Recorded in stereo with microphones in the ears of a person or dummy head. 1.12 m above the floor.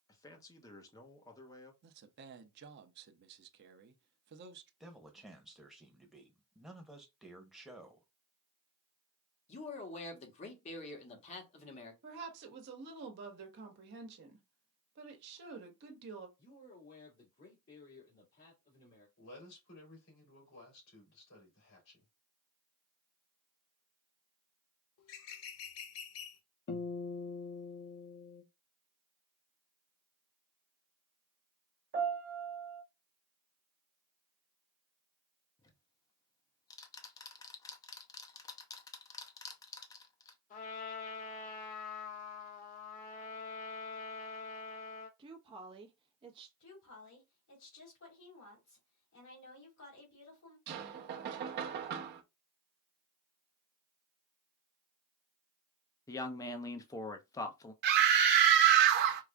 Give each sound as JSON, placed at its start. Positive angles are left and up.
{"t": 0.1, "sound": "a man speaking", "side_deg": 20, "distance_m": 0.9}
{"t": 1.8, "sound": "a man speaking", "side_deg": -45, "distance_m": 0.6}
{"t": 4.8, "sound": "a man speaking", "side_deg": 5, "distance_m": 0.6}
{"t": 9.5, "sound": "a man speaking", "side_deg": 35, "distance_m": 1.2}
{"t": 12.0, "sound": "a woman speaking", "side_deg": -60, "distance_m": 1.2}
{"t": 16.4, "sound": "a man speaking", "side_deg": 40, "distance_m": 2.0}
{"t": 19.2, "sound": "a man speaking", "side_deg": 60, "distance_m": 3.0}
{"t": 25.0, "sound": "a bird", "side_deg": 75, "distance_m": 0.7}
{"t": 26.7, "sound": "a guitar", "side_deg": 50, "distance_m": 0.8}
{"t": 31.9, "sound": "a piano", "side_deg": -35, "distance_m": 1.1}
{"t": 35.6, "sound": "ticking", "side_deg": 15, "distance_m": 0.6}
{"t": 40.5, "sound": "a trumpet", "side_deg": 40, "distance_m": 1.5}
{"t": 45.2, "sound": "a woman speaking", "side_deg": -30, "distance_m": 1.0}
{"t": 46.6, "sound": "a woman speaking", "side_deg": 60, "distance_m": 3.0}
{"t": 50.7, "sound": "knocking", "side_deg": -60, "distance_m": 0.7}
{"t": 56.1, "sound": "a woman speaking", "side_deg": 15, "distance_m": 0.5}
{"t": 57.8, "sound": "a scream", "side_deg": -40, "distance_m": 0.6}